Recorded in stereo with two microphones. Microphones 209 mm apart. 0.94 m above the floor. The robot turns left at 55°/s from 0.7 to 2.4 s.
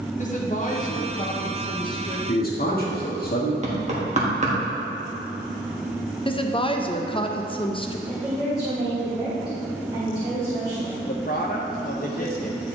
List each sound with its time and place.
0.2 s a woman speaking: 100° left, 1.0 m; by 2.2 s 20° left, 1.0 m
2.3 s a man speaking: 50° left (ahead or behind), 1.6 m; by 3.5 s 45° left (ahead or behind), 1.6 m
3.6 s knocking: 35° right (ahead or behind), 1.4 m
6.2 s a woman speaking: 25° left (ahead or behind), 0.5 m
8.1 s a woman speaking: 20° right (ahead or behind), 1.6 m
11.1 s a man speaking: 45° left (ahead or behind), 0.5 m